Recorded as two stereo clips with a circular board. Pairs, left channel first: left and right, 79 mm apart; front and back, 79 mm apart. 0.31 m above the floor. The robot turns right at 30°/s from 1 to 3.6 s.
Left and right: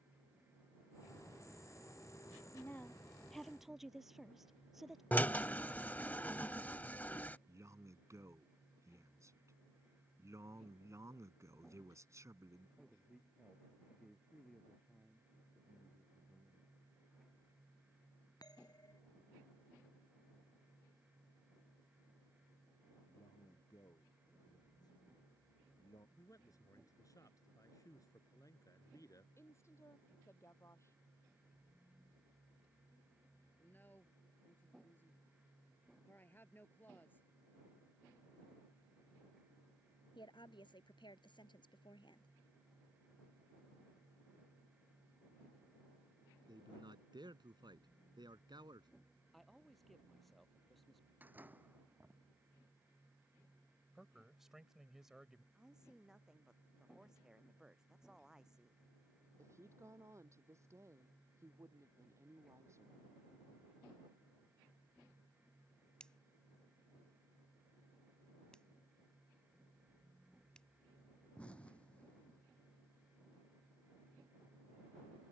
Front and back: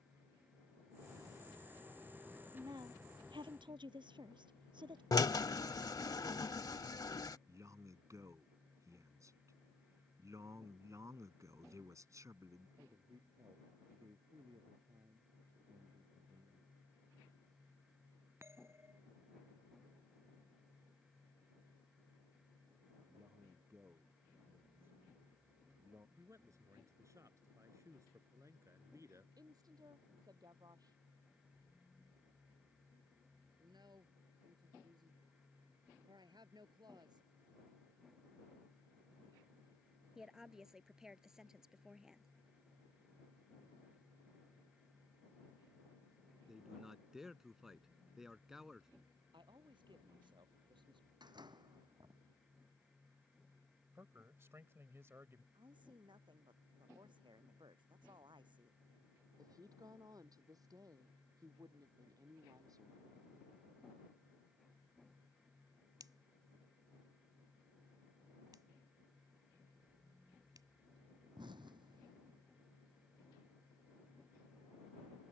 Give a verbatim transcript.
Now, having told you this first, so that... Long ago, he answered. Long, long ago, there was trouble in... Long ago, long... He went this morning to the shops to buy shoes for Polenka and Lita. Instanter, said Gavroche. No, answered Susie, for I have no claws. He had obviously prepared the sentence beforehand. They do not dare to fight. They are cowardly. I always give myself just this... Perker, strengthening his argument. I see nothing but the horsehair in the birch. That's all I see. If he'd gone on to this day, he wouldn't have been any wiser.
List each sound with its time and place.
2.5 s a woman speaking: 150° left; by 5.0 s 175° right
5.1 s a drill: 25° left
7.5 s a man speaking: 135° right
12.8 s a man speaking: straight behind
18.4 s a bell: 125° left
23.1 s a man speaking: 120° left
26.2 s a man speaking: 130° left
29.4 s a woman speaking: 145° left
33.6 s a woman speaking: 155° left
40.1 s a woman speaking: 95° left
46.5 s a man speaking: 95° right
49.3 s a man speaking: straight behind
51.2 s a door slam: 155° right
54.0 s a man speaking: 170° right
55.5 s a man speaking: 170° right
59.4 s a woman speaking: 140° right
66.0 s a finger snap: 170° left
71.4 s an explosion: 165° left